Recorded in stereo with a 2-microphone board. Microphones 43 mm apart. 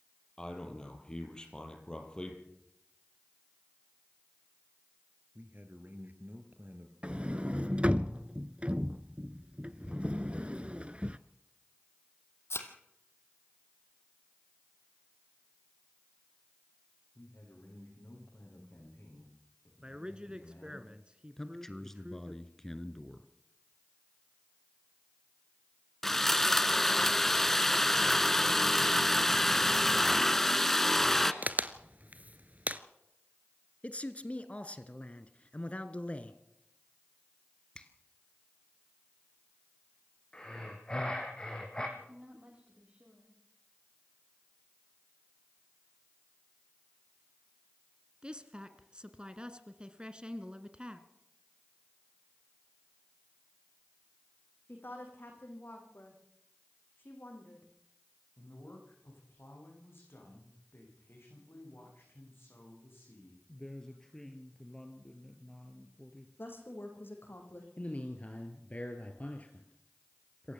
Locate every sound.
0.4 s a man speaking: 15° left (ahead or behind), 4 m
5.3 s a man speaking: 50° right (ahead or behind), 2.5 m
7.0 s a sliding door: 30° right (ahead or behind), 0.7 m
12.5 s a thud: 75° left (ahead or behind), 2 m
17.1 s a man speaking: 60° left (ahead or behind), 7 m
19.8 s a man speaking: 20° right (ahead or behind), 1.1 m
21.4 s a man speaking: 10° left (ahead or behind), 1.5 m
26.0 s sawing: 10° left (ahead or behind), 0.9 m
31.4 s a crack: 35° right (ahead or behind), 0.9 m
33.8 s a man speaking: 30° left (ahead or behind), 1.4 m
37.8 s a finger snap: 25° left (ahead or behind), 1.7 m
40.3 s breathing: 20° left (ahead or behind), 3 m
42.0 s a woman speaking: 30° right (ahead or behind), 9.5 m
48.2 s a woman speaking: 20° right (ahead or behind), 1.4 m
54.7 s a woman speaking: 55° left (ahead or behind), 6 m
58.4 s a woman speaking: 60° left (ahead or behind), 10 m
63.5 s a woman speaking: 10° left (ahead or behind), 2 m
66.4 s a woman speaking: 60° left (ahead or behind), 6 m
67.8 s a man speaking: 35° left (ahead or behind), 2.0 m